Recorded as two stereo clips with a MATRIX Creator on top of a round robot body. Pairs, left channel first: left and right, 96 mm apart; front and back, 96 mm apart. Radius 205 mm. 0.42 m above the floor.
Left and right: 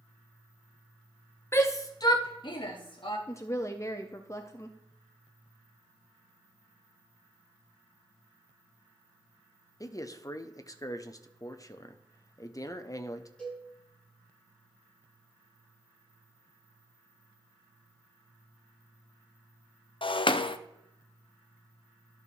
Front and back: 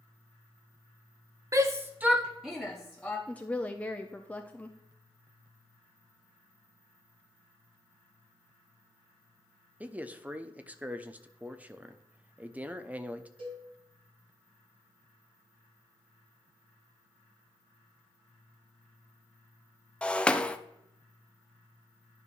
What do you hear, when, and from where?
1.5 s a shout: 140° left, 1.0 m; by 3.2 s 80° left, 1.4 m
3.3 s a woman speaking: 65° left, 0.9 m
9.8 s a man speaking: 115° left, 0.8 m
13.4 s a cowbell: 170° left, 4 m
20.0 s breaking glass: 80° left, 0.6 m